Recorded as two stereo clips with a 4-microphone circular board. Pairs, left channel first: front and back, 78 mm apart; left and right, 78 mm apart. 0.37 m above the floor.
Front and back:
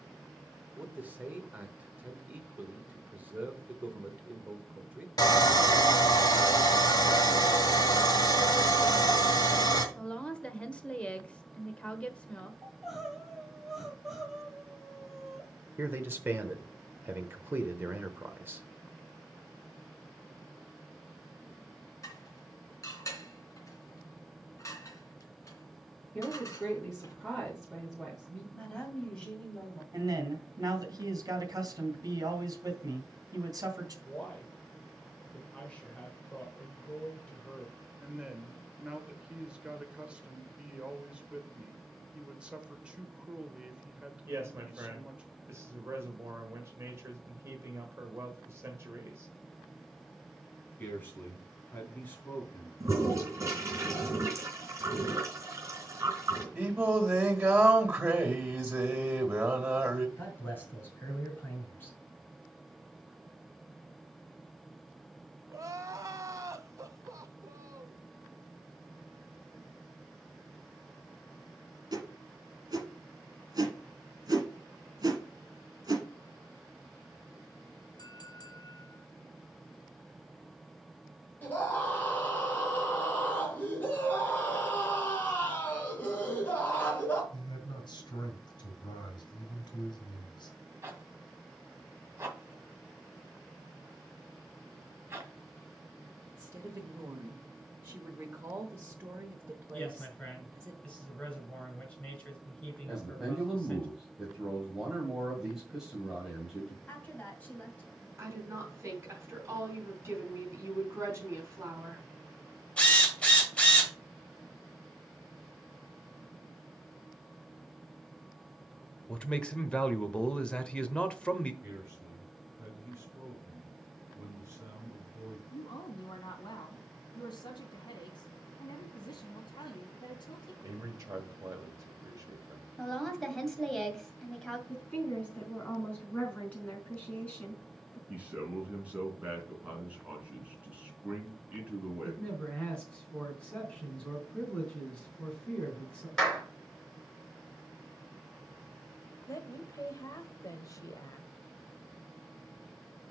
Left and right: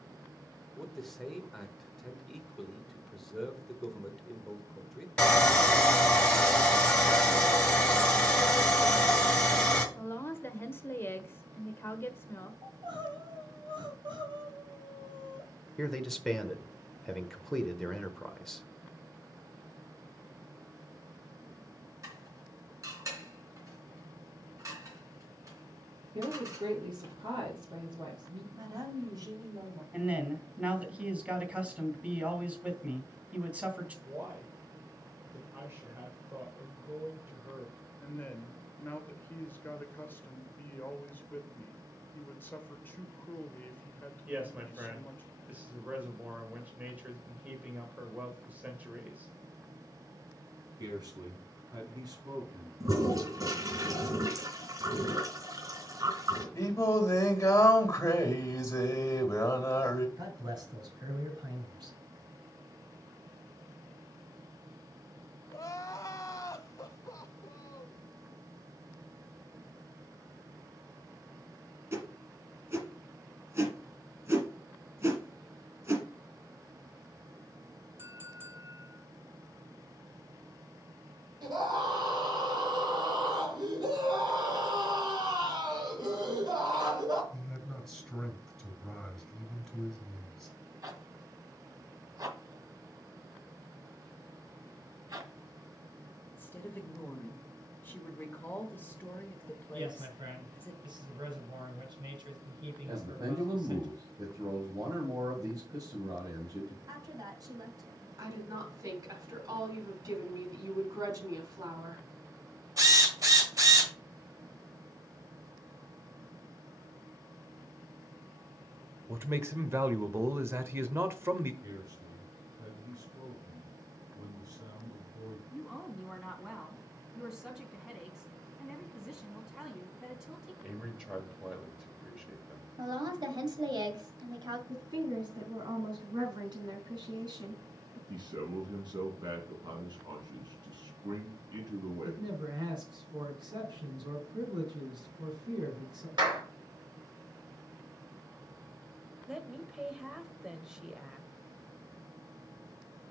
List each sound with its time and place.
0.8 s a man speaking: 170° left, 1.2 m
5.2 s sawing: 10° left, 1.8 m
9.9 s a woman speaking: 60° left, 1.0 m
12.6 s crying: 90° right, 1.7 m
15.8 s a man speaking: 170° left, 0.8 m
22.0 s dishes clattering: 45° right, 3 m
26.1 s a woman speaking: 90° right, 4 m
28.5 s a woman speaking: 75° right, 2.5 m
29.9 s a man speaking: 160° right, 2 m
34.0 s a man speaking: 60° right, 1.2 m
38.0 s a man speaking: 115° left, 1.1 m
44.3 s a man speaking: 145° right, 1.3 m
50.8 s a man speaking: 65° right, 3.5 m
52.8 s a toilet flushing: 130° right, 4 m
56.5 s singing: 120° left, 1.9 m
60.2 s a man speaking: 65° right, 4 m
65.5 s crying: 130° left, 0.7 m
71.9 s a whoosh: 145° right, 2.5 m
78.0 s a clink: 30° right, 2.5 m
81.4 s a scream: 65° right, 4 m
87.3 s a man speaking: straight ahead, 3 m
90.8 s a zipper: 125° right, 1.7 m
96.3 s a woman speaking: 135° left, 1.2 m
99.7 s a man speaking: 75° right, 5 m
102.9 s a man speaking: 95° right, 2 m
106.9 s a woman speaking: 70° right, 2.5 m
108.2 s a woman speaking: 125° right, 4 m
112.8 s a drill: 70° right, 2 m
119.1 s a man speaking: 65° right, 0.9 m
121.6 s a man speaking: 125° right, 3.5 m
125.5 s a woman speaking: 10° right, 2.5 m
130.6 s a man speaking: 160° right, 1.5 m
132.8 s a woman speaking: 85° right, 1.8 m
134.7 s a woman speaking: 70° right, 4.5 m
138.1 s a man speaking: 110° right, 3.5 m
142.0 s a man speaking: 75° right, 3.5 m
146.2 s a clap: 85° right, 4.5 m
149.3 s a woman speaking: 10° right, 1.2 m